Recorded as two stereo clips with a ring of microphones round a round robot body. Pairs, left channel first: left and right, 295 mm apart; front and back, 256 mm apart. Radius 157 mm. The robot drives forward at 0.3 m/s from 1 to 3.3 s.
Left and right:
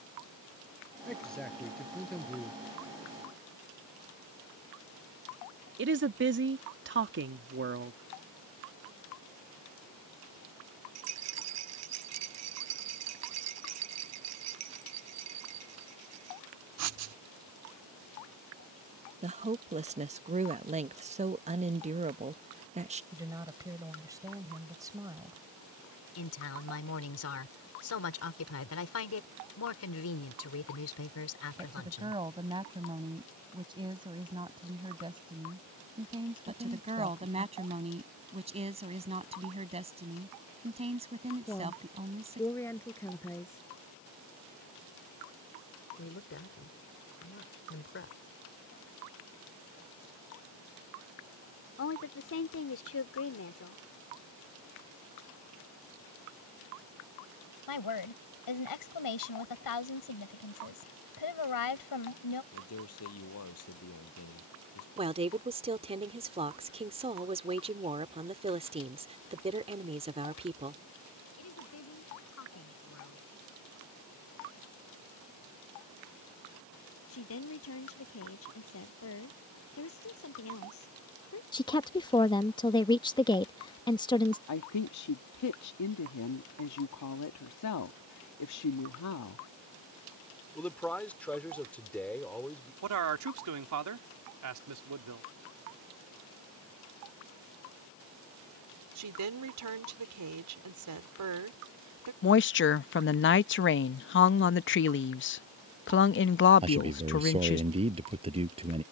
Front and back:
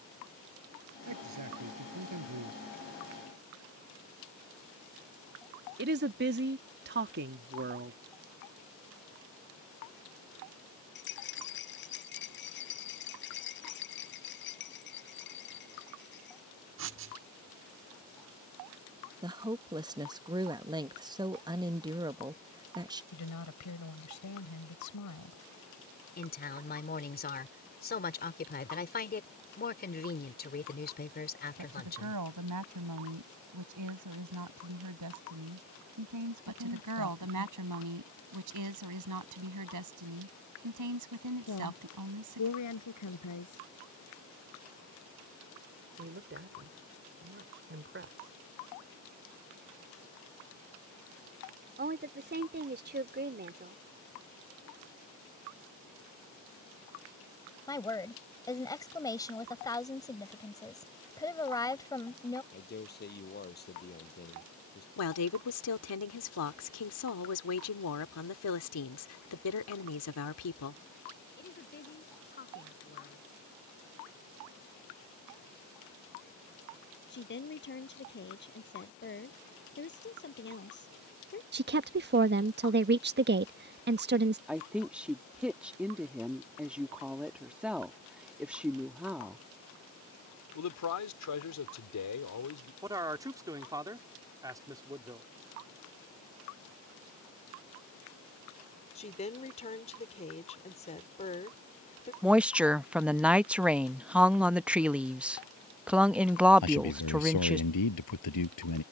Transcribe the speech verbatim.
Exactly, to Fontainebleau. It is a busy, talking world. The hopelessness grew at length so unendurable that she did not appear to understand him, but smiled. In town, my mornings are so much occupied that I find it more convenient to read the newspapers after but luncheon. To the girl, the matrimony, which is or is not to be her destiny, contains but to the girl, the matrimony, which is or is not to be her destiny, contains within itself well, the only secret. Oriental compass. He looked at me, not impressed. Only that the same thing is true of Greenmantle. My word is an exclamation with a thousand significances. Could have arrived from milk. I dare say you was, said the old dame. While David was still tending his flocks, King Saul was waging war upon the Philistines, the bitter enemies of our people. It is a busy, talking world. She then returned to the cage and said, Bird, there is still something else. First, she kept before them till they reached the gate and stood in. I think she'd pitch into him, as you call it, herself, if she knew how. Will the prized treasures of today always be... What are our troops doing, Father? Asked Miss Woodville. She then returned to the cage and said, Bird... Moisture from the night's rain hung on the tree leaves, clung in globules to rinches. I should be very sorry indeed to put the Duke to any...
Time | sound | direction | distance
1.1 | a man speaking | straight behind | ?
5.8 | a woman speaking | 135° right | ?
10.9 | a rattle | 55° right | ?
16.8 | writing | 130° right | ?
19.2 | a woman speaking | 125° right | ?
23.1 | a woman speaking | 10° right | ?
26.2 | a woman speaking | 50° left | ?
31.6 | a woman speaking | 165° right | ?
36.5 | a woman speaking | 160° right | ?
41.5 | a woman speaking | 10° left | ?
46.0 | a woman speaking | 140° left | ?
51.8 | a woman speaking | 130° left | ?
57.7 | a woman speaking | 75° left | ?
62.5 | a man speaking | 50° left | ?
65.0 | a woman speaking | 20° right | ?
71.4 | a woman speaking | 50° left | ?
77.1 | a woman speaking | 45° left | ?
81.5 | a woman speaking | 160° left | ?
84.5 | a woman speaking | 95° left | ?
90.5 | a man speaking | 5° left | ?
92.8 | a man speaking | 105° right | ?
99.0 | a woman speaking | 65° right | ?
102.2 | a woman speaking | 95° left | ?
106.6 | a man speaking | 20° right | ?